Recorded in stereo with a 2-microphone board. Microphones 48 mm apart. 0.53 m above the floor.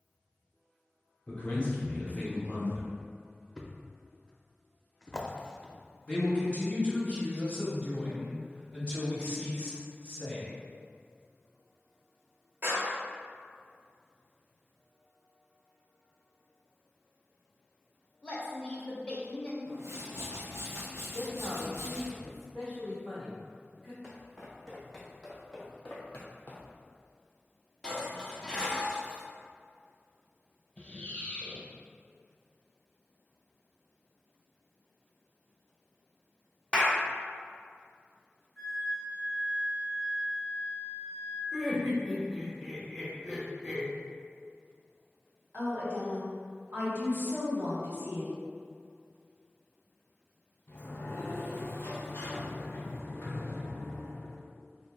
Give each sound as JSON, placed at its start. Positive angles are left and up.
{"t": 1.3, "sound": "a man speaking", "side_deg": 35, "distance_m": 1.4}
{"t": 3.6, "sound": "a thud", "side_deg": 15, "distance_m": 0.5}
{"t": 6.1, "sound": "a man speaking", "side_deg": 25, "distance_m": 1.0}
{"t": 12.6, "sound": "a clap", "side_deg": -45, "distance_m": 1.4}
{"t": 18.2, "sound": "a woman speaking", "side_deg": 15, "distance_m": 1.2}
{"t": 19.6, "sound": "a whoosh", "side_deg": -85, "distance_m": 0.9}
{"t": 21.1, "sound": "a man speaking", "side_deg": -5, "distance_m": 1.7}
{"t": 24.0, "sound": "footsteps", "side_deg": -10, "distance_m": 2.0}
{"t": 27.8, "sound": "dishes clattering", "side_deg": 20, "distance_m": 0.6}
{"t": 30.8, "sound": "a squeak", "side_deg": 25, "distance_m": 0.8}
{"t": 36.7, "sound": "a clap", "side_deg": 20, "distance_m": 1.0}
{"t": 38.6, "sound": "a flute", "side_deg": 10, "distance_m": 0.8}
{"t": 41.5, "sound": "laughter", "side_deg": 5, "distance_m": 1.1}
{"t": 45.5, "sound": "a woman speaking", "side_deg": -45, "distance_m": 2.0}
{"t": 50.7, "sound": "a sliding door", "side_deg": 60, "distance_m": 1.1}